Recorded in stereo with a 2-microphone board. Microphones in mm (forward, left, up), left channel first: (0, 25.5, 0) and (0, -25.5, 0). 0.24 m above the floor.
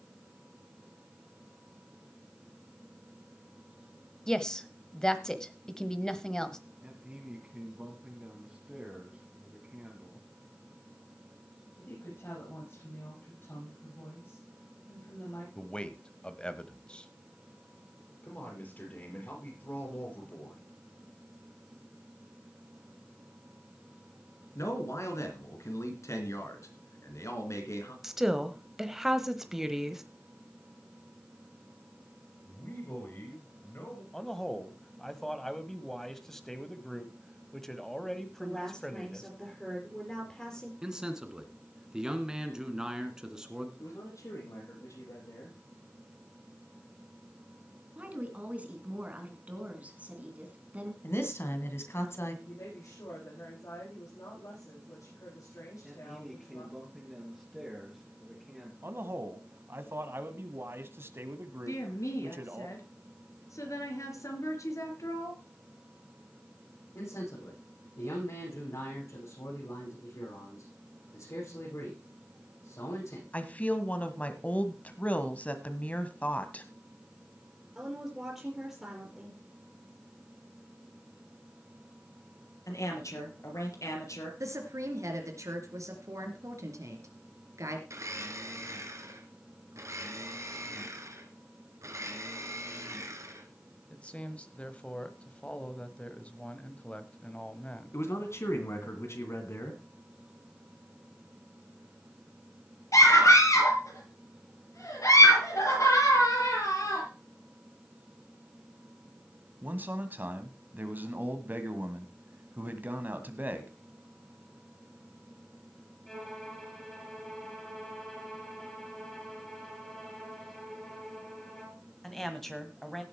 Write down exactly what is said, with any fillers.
Yes, that's it. It can be nothing else. And Amy came bumping down the stairs with a candle. You could tell at once from the altered tone of her voice and from the mic. The weight of evidence. Come on, Mister Damon, help me throw him overboard. No wild animal can leap ten yards, and they all make a... Still, it has its beauties. We believe no... On the whole, I thought I would be wise to stay with a group which had already proved its friendliness. The last ranks of the herd were now passing... Insensibly, the young man drew nigher to the sword. It was on a cheering record which he read there. Why do we always eat more out of doors, said Edith. Then... And this time it is Katsai. You may be sure that her anxiety was not lessened when she heard the strange tale. And Amy came bumping down the stairs with a candle. On the whole, I thought I would be wise to stay with a group... Dear me, which I said. All... So then I have some virtues after all? Insensibly, the young man drew nigher to the swarthy lines of the Hurons, and scarcely breathed. So intent. I feel one of my old thrills at the mere thought. Ellen was watching her silently. An amateur, a rank amateur. The supreme head of the church was a foreign potentate. Guy. It seems, therefore, to follow that there is one intellect in all men. It was not a cheering record which he read there. Once on a time, there was an old beggar woman who had gone out to beg. An amateur, a rank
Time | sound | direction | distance
4.3 | a woman speaking | 10° left (ahead or behind) | 1.1 m
6.8 | a man speaking | 15° right (ahead or behind) | 2.5 m
11.8 | a woman speaking | 40° left (ahead or behind) | 7 m
15.6 | a man speaking | 20° left (ahead or behind) | 1.0 m
18.2 | a man speaking | 35° left (ahead or behind) | 6 m
24.6 | a man speaking | 65° left (ahead or behind) | 3 m
28.0 | a woman speaking | 5° right (ahead or behind) | 1.0 m
32.4 | a man speaking | 45° left (ahead or behind) | 4 m
34.1 | a man speaking | 5° left (ahead or behind) | 1.4 m
38.4 | a woman speaking | 10° left (ahead or behind) | 3.5 m
40.8 | a man speaking | 10° right (ahead or behind) | 2 m
43.8 | a man speaking | 80° left | 7.5 m
48.0 | a woman speaking | 25° right (ahead or behind) | 3 m
51.0 | a woman speaking | 50° left (ahead or behind) | 2 m
52.5 | a woman speaking | 80° left | 8 m
55.8 | a man speaking | 10° right (ahead or behind) | 3.5 m
58.8 | a man speaking | 45° right (ahead or behind) | 1.4 m
61.7 | a woman speaking | 75° left (ahead or behind) | 4 m
67.0 | a man speaking | 65° left (ahead or behind) | 9.5 m
73.3 | a woman speaking | 25° left (ahead or behind) | 1.2 m
77.8 | a woman speaking | 10° right (ahead or behind) | 4.5 m
82.7 | a man speaking | 75° left (ahead or behind) | 4.5 m
84.4 | a woman speaking | 70° right (ahead or behind) | 3.5 m
87.9 | a blender | 70° right (ahead or behind) | 2.5 m
93.9 | a man speaking | 25° left (ahead or behind) | 1.2 m
97.9 | a man speaking | 55° left (ahead or behind) | 2.5 m
102.9 | a scream | 75° left (ahead or behind) | 5.5 m
109.6 | a man speaking | 35° right (ahead or behind) | 1.9 m
116.1 | a violin | 10° left (ahead or behind) | 4 m
122.0 | a man speaking | 5° left (ahead or behind) | 1.7 m